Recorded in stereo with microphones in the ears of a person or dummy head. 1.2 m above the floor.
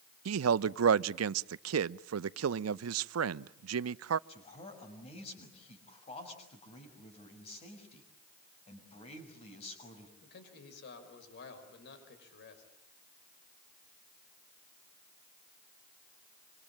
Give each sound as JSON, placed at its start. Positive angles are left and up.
{"t": 0.2, "sound": "a man speaking", "side_deg": -85, "distance_m": 0.6}
{"t": 4.3, "sound": "a man speaking", "side_deg": 35, "distance_m": 6.5}
{"t": 10.2, "sound": "a man speaking", "side_deg": 65, "distance_m": 6.0}